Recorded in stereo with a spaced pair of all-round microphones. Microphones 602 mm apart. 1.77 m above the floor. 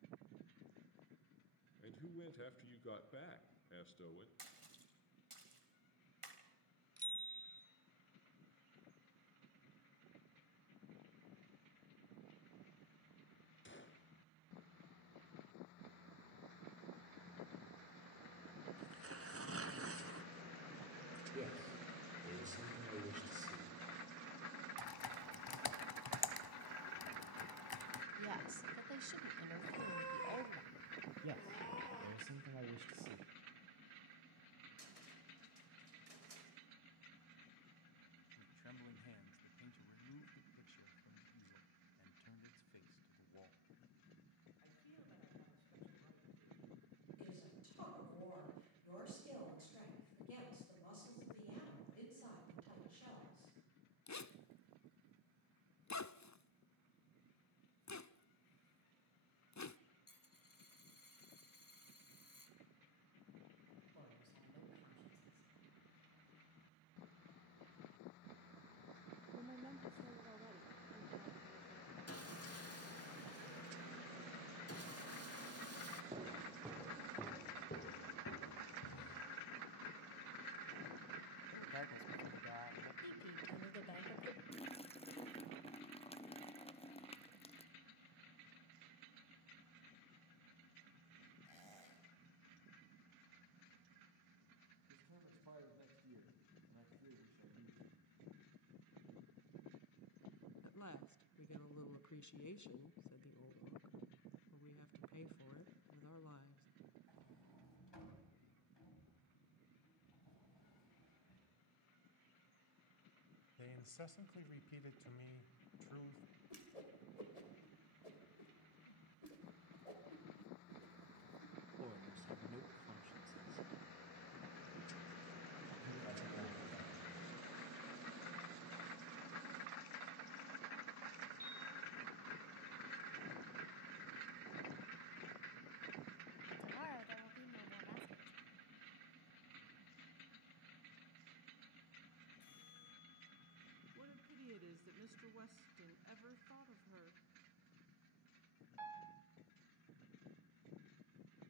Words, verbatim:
And who went after you got back? Asked Owen. Yes, there is something I wish to see. Yes, but they shouldn't interfere with the old one. Yes, there is something I wish to see. With trembling hands, the painter removed the picture from the easel and turned its face to the wall. I feel that I have a special right. It is a tug of war, your skill and strength against the muscles of the animal inside the tight shells. Well, my mom has started already. Darkness before the dawn. Peeking under the bank of the... This term expires next year, and I fear we shall need it. At last, we get a little appreciation, said the old oak, for we have to pay for it with our lives. They incessantly repeated to me truth. Foreigners have no consciences. Tomorrow there will be no more baskets. What a pity it is that Mister Weston ever thought of her.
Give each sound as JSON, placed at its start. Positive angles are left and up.
{"t": 1.8, "sound": "a man speaking", "side_deg": 20, "distance_m": 1.5}
{"t": 4.4, "sound": "a splash", "side_deg": -55, "distance_m": 3.5}
{"t": 7.0, "sound": "a bicycle bell", "side_deg": -25, "distance_m": 2.5}
{"t": 13.7, "sound": "a gunshot", "side_deg": 20, "distance_m": 0.8}
{"t": 18.8, "sound": "tearing paper", "side_deg": -25, "distance_m": 0.8}
{"t": 21.3, "sound": "a man speaking", "side_deg": -10, "distance_m": 5.5}
{"t": 24.8, "sound": "typing on a keyboard", "side_deg": 40, "distance_m": 0.7}
{"t": 28.2, "sound": "a woman speaking", "side_deg": -50, "distance_m": 1.1}
{"t": 29.6, "sound": "a cat meowing", "side_deg": 10, "distance_m": 7.5}
{"t": 31.2, "sound": "a man speaking", "side_deg": -45, "distance_m": 0.9}
{"t": 34.8, "sound": "a cupboard door", "side_deg": -70, "distance_m": 3.5}
{"t": 38.4, "sound": "a man speaking", "side_deg": 45, "distance_m": 0.8}
{"t": 44.6, "sound": "a man speaking", "side_deg": 65, "distance_m": 5.0}
{"t": 47.2, "sound": "a woman speaking", "side_deg": 80, "distance_m": 9.5}
{"t": 54.1, "sound": "a zipper", "side_deg": 30, "distance_m": 0.5}
{"t": 60.1, "sound": "a dropped coin", "side_deg": 35, "distance_m": 1.9}
{"t": 64.0, "sound": "a woman speaking", "side_deg": -50, "distance_m": 9.0}
{"t": 69.3, "sound": "a woman speaking", "side_deg": -10, "distance_m": 1.2}
{"t": 72.1, "sound": "sawing", "side_deg": 25, "distance_m": 1.7}
{"t": 76.1, "sound": "footsteps", "side_deg": -10, "distance_m": 5.0}
{"t": 81.5, "sound": "a man speaking", "side_deg": 45, "distance_m": 0.9}
{"t": 83.0, "sound": "a woman speaking", "side_deg": 75, "distance_m": 1.7}
{"t": 84.5, "sound": "a splash", "side_deg": 10, "distance_m": 0.6}
{"t": 91.5, "sound": "a squeak", "side_deg": -50, "distance_m": 4.0}
{"t": 94.9, "sound": "a man speaking", "side_deg": -40, "distance_m": 2.5}
{"t": 100.6, "sound": "a woman speaking", "side_deg": 30, "distance_m": 1.1}
{"t": 107.1, "sound": "a sliding door", "side_deg": 45, "distance_m": 5.0}
{"t": 113.6, "sound": "a man speaking", "side_deg": 60, "distance_m": 1.0}
{"t": 116.5, "sound": "a whoosh", "side_deg": 80, "distance_m": 3.0}
{"t": 121.8, "sound": "a woman speaking", "side_deg": -10, "distance_m": 2.5}
{"t": 125.8, "sound": "a man speaking", "side_deg": -55, "distance_m": 9.0}
{"t": 131.4, "sound": "a piano", "side_deg": -55, "distance_m": 6.5}
{"t": 136.5, "sound": "a woman speaking", "side_deg": 45, "distance_m": 0.6}
{"t": 142.4, "sound": "a bell", "side_deg": 70, "distance_m": 4.0}
{"t": 143.9, "sound": "a woman speaking", "side_deg": -25, "distance_m": 0.8}
{"t": 148.8, "sound": "a piano", "side_deg": -45, "distance_m": 2.5}